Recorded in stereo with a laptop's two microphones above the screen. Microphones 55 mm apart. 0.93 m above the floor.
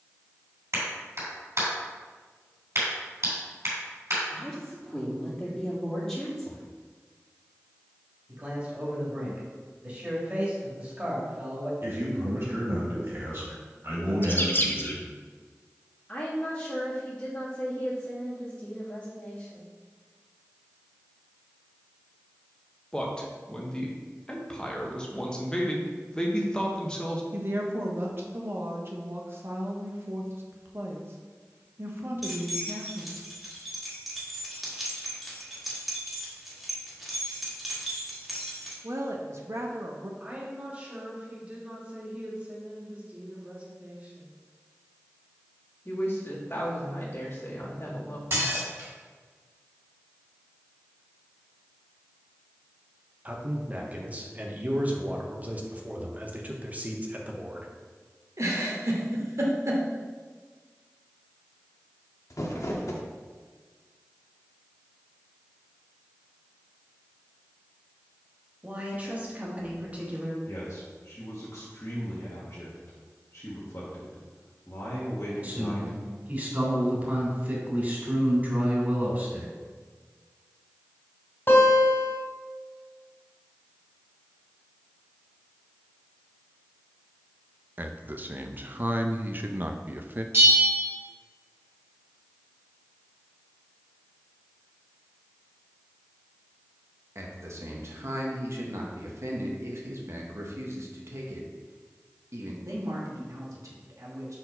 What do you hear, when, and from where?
0.7 s a clap: 60° right (ahead or behind), 2.5 m
4.3 s a woman speaking: 10° left (ahead or behind), 1.9 m
8.3 s a man speaking: 25° right (ahead or behind), 1.7 m
11.8 s a man speaking: 50° right (ahead or behind), 2 m
14.2 s a bird: 45° left (ahead or behind), 0.7 m
16.1 s a woman speaking: 20° left (ahead or behind), 1.9 m
22.9 s a man speaking: 15° left (ahead or behind), 0.8 m
27.3 s a woman speaking: 45° right (ahead or behind), 0.9 m
32.2 s keys jangling: centre (ahead or behind), 1.3 m
38.8 s a woman speaking: 60° right (ahead or behind), 0.8 m
40.2 s a woman speaking: 20° right (ahead or behind), 2 m
45.9 s a woman speaking: 50° left (ahead or behind), 1.9 m
48.3 s dishes clattering: 55° right (ahead or behind), 2 m
53.2 s a man speaking: 30° right (ahead or behind), 0.7 m
58.4 s a giggle: 70° right (ahead or behind), 1.1 m
62.3 s crumpling: 75° left (ahead or behind), 0.8 m
68.6 s a woman speaking: 25° right (ahead or behind), 1.2 m
70.5 s a man speaking: 70° left (ahead or behind), 1.2 m
75.4 s a man speaking: 30° right (ahead or behind), 2.5 m
81.5 s a guitar: 45° left (ahead or behind), 2.5 m
87.8 s a man speaking: 35° right (ahead or behind), 0.5 m
90.3 s a bell: 45° right (ahead or behind), 1.2 m
97.2 s a man speaking: 55° right (ahead or behind), 1.0 m
102.6 s a man speaking: 75° right (ahead or behind), 1.3 m